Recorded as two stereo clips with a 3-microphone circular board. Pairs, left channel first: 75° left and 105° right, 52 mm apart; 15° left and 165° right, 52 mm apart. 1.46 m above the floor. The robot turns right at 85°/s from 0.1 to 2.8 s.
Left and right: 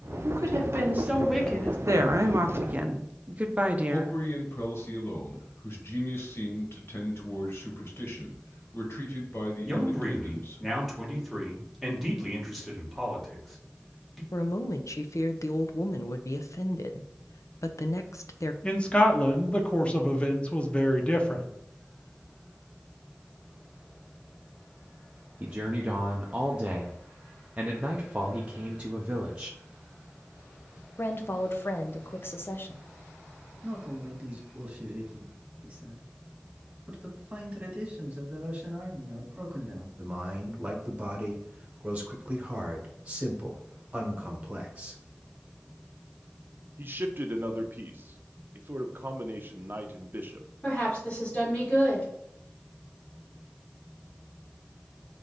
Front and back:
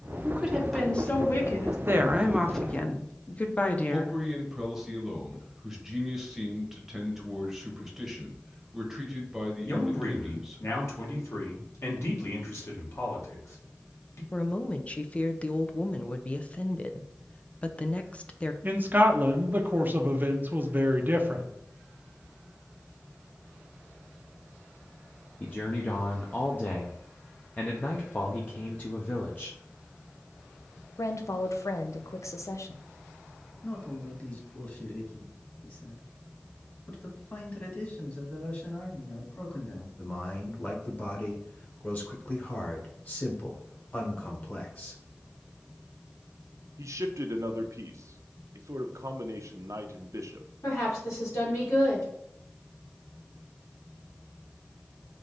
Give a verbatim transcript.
Who could have been so wicked as... There, I am off again. Goodbye, dear. Popery and prelacy alone, whose genius seemed to tend towards superstition, were treated by the young Brady, now twenty-three, and deeply interested in politics. For a moment she feared the old woman would be offended, but the next there... In Scotland, the course of events was very different. He journeyed on all day, and at nightfall he came to a village. Friend followed friend in quick succession. Not only these Bolsheviki, he said, but the fine traditions of the Russian army are broken down. The mind, like the body, grows quickly hard, simple, uncomplex. He shifted another piece, a sort of combination knight and bishop. Perhaps this has done me good.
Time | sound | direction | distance
0.2 | a woman speaking | 110° right | 1.1 m
1.9 | a woman speaking | 125° right | 0.7 m
3.9 | a man speaking | 110° left | 1.4 m
9.7 | a man speaking | 15° right | 1.7 m
14.3 | a woman speaking | 80° left | 0.5 m
18.6 | a man speaking | 140° left | 0.7 m
25.4 | a man speaking | 40° right | 0.6 m
31.0 | a woman speaking | 35° left | 0.6 m
33.6 | a man speaking | 40° right | 1.9 m
40.0 | a man speaking | 40° right | 1.4 m
46.8 | a man speaking | 150° right | 0.7 m
50.6 | a woman speaking | 10° left | 2.5 m